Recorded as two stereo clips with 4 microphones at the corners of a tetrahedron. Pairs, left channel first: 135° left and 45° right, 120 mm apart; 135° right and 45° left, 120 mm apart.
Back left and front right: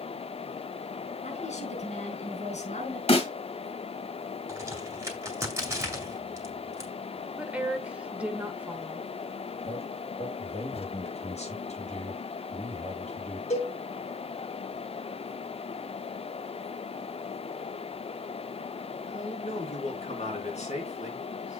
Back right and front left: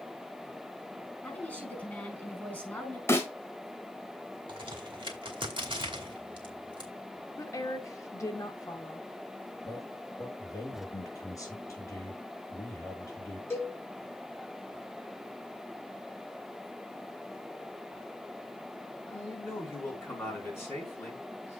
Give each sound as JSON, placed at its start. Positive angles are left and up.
{"t": 1.2, "sound": "a woman speaking", "azimuth_deg": 150, "distance_m": 5.5}
{"t": 3.1, "sound": "a snare drum", "azimuth_deg": 160, "distance_m": 1.9}
{"t": 4.5, "sound": "a crack", "azimuth_deg": 15, "distance_m": 2.0}
{"t": 7.4, "sound": "a woman speaking", "azimuth_deg": -110, "distance_m": 1.2}
{"t": 9.6, "sound": "a man speaking", "azimuth_deg": 160, "distance_m": 5.0}
{"t": 13.5, "sound": "a cowbell", "azimuth_deg": 155, "distance_m": 5.0}
{"t": 19.1, "sound": "a man speaking", "azimuth_deg": 155, "distance_m": 5.0}